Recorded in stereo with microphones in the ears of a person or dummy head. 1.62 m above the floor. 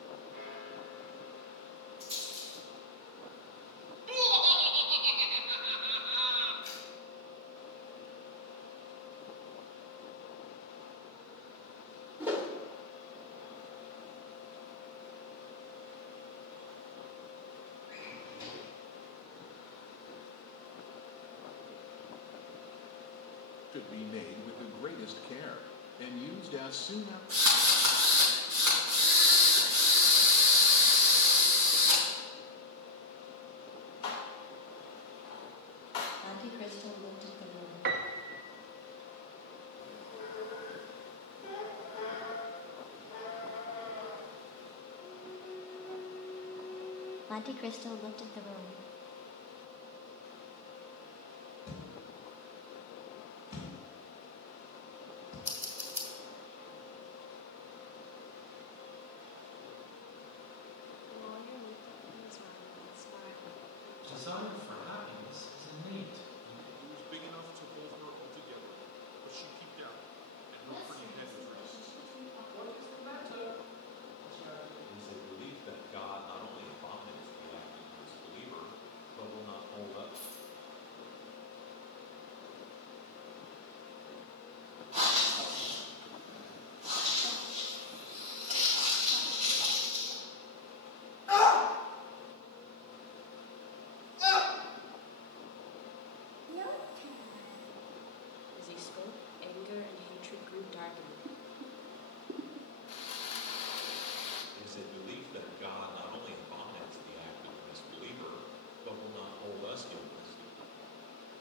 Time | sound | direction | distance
0.3 | a bell | 45° right (ahead or behind) | 4 m
2.0 | a rattle | 30° right (ahead or behind) | 1.7 m
4.1 | laughter | 35° right (ahead or behind) | 1.4 m
6.6 | a camera shutter | 15° left (ahead or behind) | 1.4 m
12.2 | a whoosh | 5° right (ahead or behind) | 1.4 m
17.9 | a drawer | 20° right (ahead or behind) | 3.5 m
23.7 | a man speaking | 20° left (ahead or behind) | 0.5 m
27.3 | a drill | 80° right | 3.5 m
34.0 | dishes clattering | 25° left (ahead or behind) | 2 m
36.2 | a woman speaking | 30° left (ahead or behind) | 2 m
37.9 | a piano | 50° right (ahead or behind) | 0.7 m
39.8 | a squeak | 35° left (ahead or behind) | 2.5 m
45.0 | a flute | 5° left (ahead or behind) | 0.5 m
47.3 | a woman speaking | centre (ahead or behind) | 0.7 m
51.7 | a thud | 20° right (ahead or behind) | 2 m
55.5 | scissors | 10° right (ahead or behind) | 1.7 m
61.1 | a woman speaking | 70° left (ahead or behind) | 0.8 m
64.0 | a man speaking | 75° right (ahead or behind) | 2 m
66.8 | a man speaking | 75° right (ahead or behind) | 1.0 m
70.6 | a woman speaking | 25° right (ahead or behind) | 2.5 m
72.5 | a woman speaking | 45° right (ahead or behind) | 4 m
74.9 | a man speaking | 25° left (ahead or behind) | 1.7 m
80.1 | a dropped coin | 50° right (ahead or behind) | 2 m
84.9 | breathing | 35° right (ahead or behind) | 1.2 m
91.3 | a shout | 10° left (ahead or behind) | 1.2 m
96.5 | a child speaking | 50° right (ahead or behind) | 0.8 m
98.6 | a woman speaking | 55° left (ahead or behind) | 0.7 m
101.2 | boiling | 45° right (ahead or behind) | 0.5 m
102.9 | sawing | 30° left (ahead or behind) | 0.6 m
104.5 | a man speaking | 40° right (ahead or behind) | 1.5 m